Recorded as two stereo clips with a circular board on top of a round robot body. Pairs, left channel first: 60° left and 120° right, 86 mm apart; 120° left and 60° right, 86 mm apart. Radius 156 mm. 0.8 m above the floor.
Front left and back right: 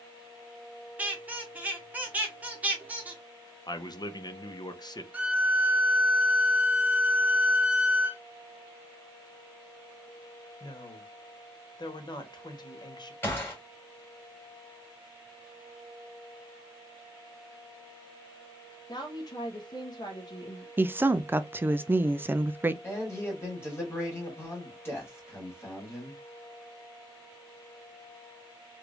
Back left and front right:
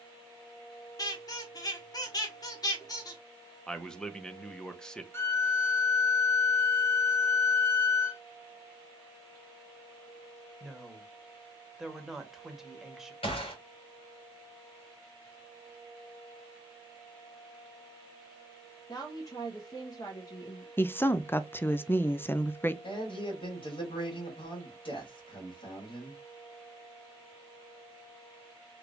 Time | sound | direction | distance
1.0 | a squeak | 165° left | 0.8 m
3.7 | a man speaking | 40° left | 0.9 m
5.1 | a violin | 175° left | 1.2 m
10.6 | a woman speaking | 25° left | 1.1 m
13.2 | a gunshot | 130° left | 1.9 m
18.9 | a woman speaking | 85° left | 1.2 m
20.8 | a woman speaking | straight behind | 0.5 m
22.8 | a man speaking | 125° left | 1.9 m